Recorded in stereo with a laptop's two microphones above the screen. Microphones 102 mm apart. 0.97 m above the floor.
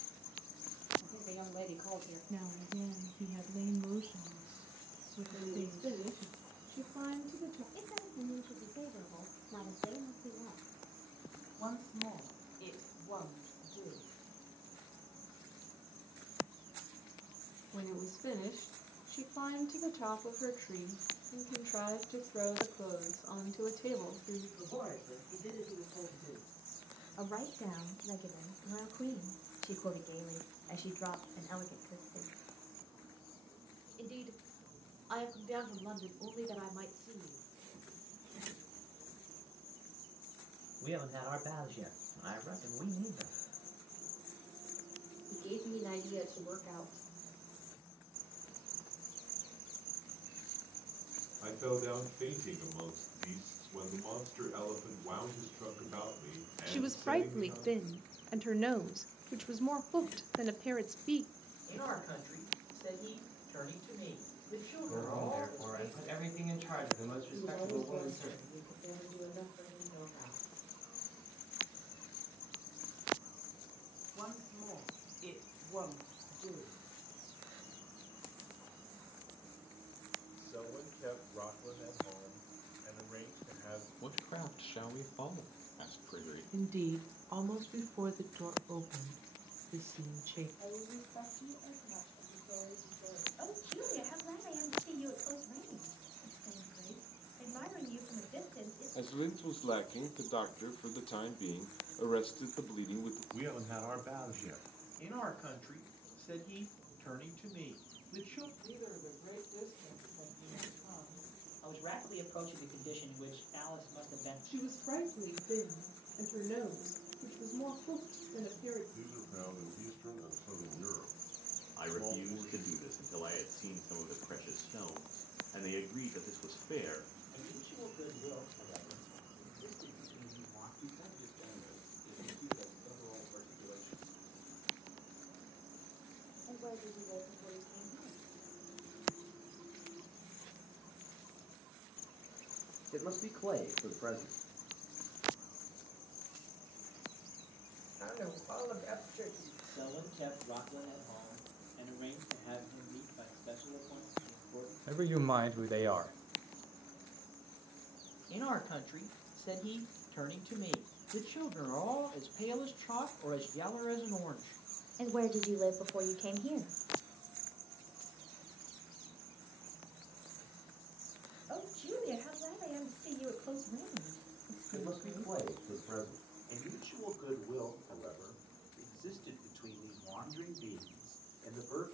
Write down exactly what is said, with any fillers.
I think the young lady called here. Now and again, she had lain motionless, with her face delicious. She climbed to the top. If that opinion should be favorable, not a day must be left. Once more, it won't do. When it was finished, she climbed to the top of her tree and contrived to throw the clothes onto a table through. Laboriously, he did as he was told to do. A right down, Legiman, royal queen, she quoted gaily as she dropped an elegant curtsy. Indeed, I have come down from London only that I might see you. We haven't had our baths yet. I reckon we need them. It gave me an idea to work out. I fell down fainting amongst beasts when the monster elephant wound his trunk about me. And she was frightfully thin, and her nose, which was more hooked than a parrot's beak. In our country, said he, turning to me, the children are all therefore I put everything in charge of the most respectable woman servant. We could never do enough for him, no how. Once more, it won't do. Selwyn kept Rockland at home and arranged to have... What craft shall we follow? Asked Gregory. Indeed, almost before the door opened, the scene changed. I will respect you as much as the fairies deserve. Oh, Julia, how glad I am to see you at close range, exclaimed Grace. Admiring you from a distance is... As lint was lacking, the doctor, for the time being, arrested the bleeding with the... We haven't had our baths yet. In our country, said he, turning to me, the children... Neither the great distance that you have come... I was rapidly approaching the condition in which Alice must have been. She was frightfully thin, and her nose, which was more hooked than a parrot... These are found in Eastern and Southern Europe. I refused to do this until I had seen some of the precious stones, and they agreed that this was fair. A mutual goodwill, however, existed between these monsters. To test this generally is in the field of guttural articulation. And where did you live before you came here? It must be clay for the present. I know all about the churches. Selwyn kept Rockland at home and arranged to have him meet by special appointment the important... Never you mind who they are. In our country, said he, turning to me, the children are all as pale as chalk or as yaller as an orange. And where did you live before you came here? Oh, Julia, how glad I am to see you at close range. It must be clay for the present. A mutual goodwill, however, existed between these wandering beings and the birth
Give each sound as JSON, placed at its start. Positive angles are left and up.
{"t": 1.0, "sound": "a woman speaking", "side_deg": 65, "distance_m": 1.7}
{"t": 2.3, "sound": "a woman speaking", "side_deg": -15, "distance_m": 1.2}
{"t": 5.3, "sound": "a woman speaking", "side_deg": -25, "distance_m": 2.0}
{"t": 7.7, "sound": "a woman speaking", "side_deg": 30, "distance_m": 0.8}
{"t": 11.6, "sound": "a woman speaking", "side_deg": 50, "distance_m": 1.6}
{"t": 17.7, "sound": "a woman speaking", "side_deg": 30, "distance_m": 1.3}
{"t": 24.6, "sound": "a man speaking", "side_deg": 15, "distance_m": 4.0}
{"t": 27.2, "sound": "a woman speaking", "side_deg": 30, "distance_m": 0.9}
{"t": 34.0, "sound": "a woman speaking", "side_deg": -5, "distance_m": 1.3}
{"t": 40.8, "sound": "a man speaking", "side_deg": -35, "distance_m": 0.8}
{"t": 45.3, "sound": "a woman speaking", "side_deg": 30, "distance_m": 4.0}
{"t": 51.4, "sound": "a man speaking", "side_deg": -20, "distance_m": 2.0}
{"t": 56.7, "sound": "a woman speaking", "side_deg": -5, "distance_m": 0.6}
{"t": 61.7, "sound": "a man speaking", "side_deg": 35, "distance_m": 3.0}
{"t": 64.9, "sound": "a man speaking", "side_deg": 20, "distance_m": 4.5}
{"t": 67.3, "sound": "a woman speaking", "side_deg": 45, "distance_m": 3.0}
{"t": 74.2, "sound": "a woman speaking", "side_deg": 10, "distance_m": 1.4}
{"t": 80.4, "sound": "a man speaking", "side_deg": 30, "distance_m": 4.5}
{"t": 84.0, "sound": "a man speaking", "side_deg": 65, "distance_m": 0.8}
{"t": 86.5, "sound": "a woman speaking", "side_deg": -25, "distance_m": 0.9}
{"t": 90.6, "sound": "a woman speaking", "side_deg": 70, "distance_m": 2.5}
{"t": 93.4, "sound": "a woman speaking", "side_deg": 15, "distance_m": 3.5}
{"t": 99.0, "sound": "a man speaking", "side_deg": 60, "distance_m": 0.9}
{"t": 103.3, "sound": "a man speaking", "side_deg": -5, "distance_m": 1.2}
{"t": 105.0, "sound": "a man speaking", "side_deg": 15, "distance_m": 1.5}
{"t": 108.6, "sound": "a woman speaking", "side_deg": 65, "distance_m": 2.5}
{"t": 111.6, "sound": "a man speaking", "side_deg": 70, "distance_m": 2.5}
{"t": 114.4, "sound": "a woman speaking", "side_deg": 45, "distance_m": 2.0}
{"t": 118.9, "sound": "a man speaking", "side_deg": 30, "distance_m": 5.5}
{"t": 121.8, "sound": "a man speaking", "side_deg": 40, "distance_m": 0.7}
{"t": 127.3, "sound": "a man speaking", "side_deg": 45, "distance_m": 3.5}
{"t": 130.8, "sound": "a man speaking", "side_deg": 70, "distance_m": 3.0}
{"t": 136.5, "sound": "a woman speaking", "side_deg": 30, "distance_m": 3.5}
{"t": 142.9, "sound": "a man speaking", "side_deg": 10, "distance_m": 0.7}
{"t": 148.0, "sound": "a man speaking", "side_deg": 30, "distance_m": 5.0}
{"t": 149.6, "sound": "a man speaking", "side_deg": 75, "distance_m": 2.5}
{"t": 154.9, "sound": "a man speaking", "side_deg": -45, "distance_m": 0.6}
{"t": 158.3, "sound": "a man speaking", "side_deg": 55, "distance_m": 1.2}
{"t": 165.0, "sound": "a woman speaking", "side_deg": -5, "distance_m": 0.9}
{"t": 171.5, "sound": "a woman speaking", "side_deg": 0, "distance_m": 1.3}
{"t": 174.7, "sound": "a man speaking", "side_deg": 10, "distance_m": 2.0}
{"t": 176.5, "sound": "a man speaking", "side_deg": 50, "distance_m": 4.0}